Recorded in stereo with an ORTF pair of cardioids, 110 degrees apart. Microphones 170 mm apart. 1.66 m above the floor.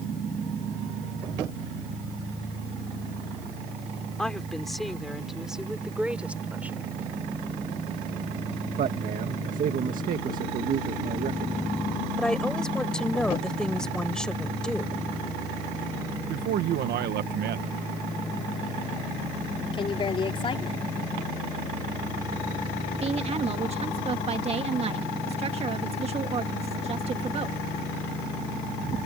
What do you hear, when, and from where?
4.2 s a woman speaking: 5° left; by 6.9 s 10° right
8.8 s a man speaking: 55° right
12.2 s a woman speaking: 5° left
16.3 s a man speaking: 70° right
19.7 s a woman speaking: 30° left
23.0 s a woman speaking: 35° right